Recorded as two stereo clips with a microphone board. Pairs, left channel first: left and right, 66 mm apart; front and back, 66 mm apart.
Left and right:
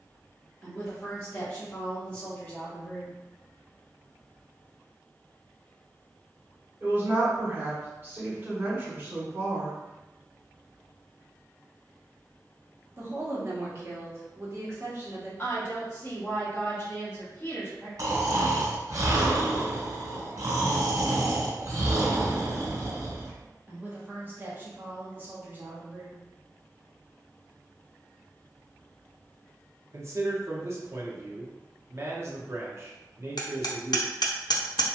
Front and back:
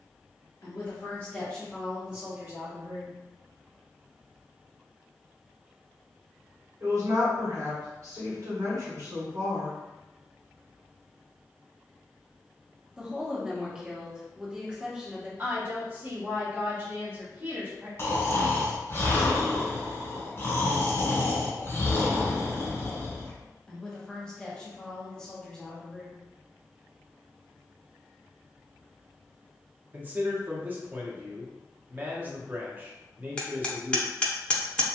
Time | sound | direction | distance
0.6 | a woman speaking | 15° left | 1.2 m
6.8 | a woman speaking | 145° right | 1.5 m
13.0 | a woman speaking | 105° right | 1.0 m
15.4 | a woman speaking | 130° left | 1.5 m
18.0 | snoring | 55° right | 1.5 m
23.7 | a woman speaking | 70° right | 0.8 m
29.9 | a man speaking | 120° right | 0.8 m
33.4 | hammering | 70° left | 0.5 m